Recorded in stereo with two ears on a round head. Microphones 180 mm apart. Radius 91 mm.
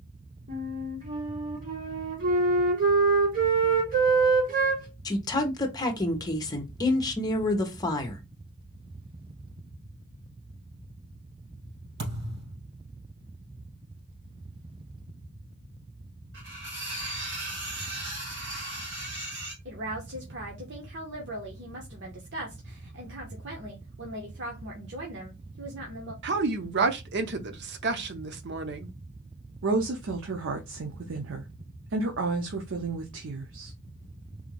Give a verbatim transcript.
She tugged the packing case an inch nearer the fire. It roused his pride to think how liberally he must have been discussed, and consequently, when Lady Throckmorton joined them, he was not in the mood. How you rushed into the discussion this morning. Rosa felt her heart sink within her, and her eyes were filling with tears.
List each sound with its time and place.
0.5 s a flute: 50° right (ahead or behind), 2.5 m
5.0 s a woman speaking: 20° left (ahead or behind), 0.9 m
12.0 s a thud: 60° right (ahead or behind), 3 m
16.3 s cutlery clinking: 60° right (ahead or behind), 2.5 m
19.6 s a woman speaking: 60° right (ahead or behind), 0.9 m
26.2 s a woman speaking: 60° right (ahead or behind), 0.6 m
29.6 s a woman speaking: 65° right (ahead or behind), 0.6 m